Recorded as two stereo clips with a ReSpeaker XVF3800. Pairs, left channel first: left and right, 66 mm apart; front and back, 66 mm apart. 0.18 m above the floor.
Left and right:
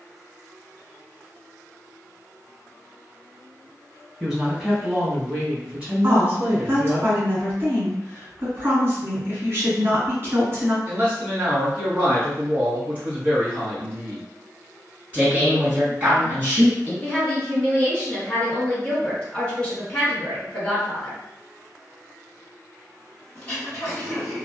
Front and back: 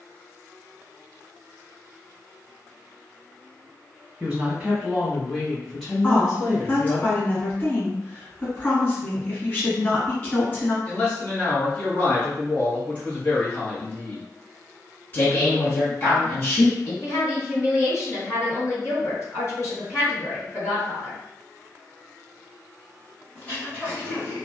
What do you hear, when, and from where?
4.2 s a woman speaking: 170° right, 1.7 m; by 7.0 s 40° right, 1.9 m
6.0 s a woman speaking: 50° right, 1.6 m
10.8 s a man speaking: 45° right, 1.5 m
15.1 s a man speaking: 35° right, 2.0 m
17.0 s a woman speaking: 20° left, 1.7 m
23.4 s throat clearing: 40° left, 2.0 m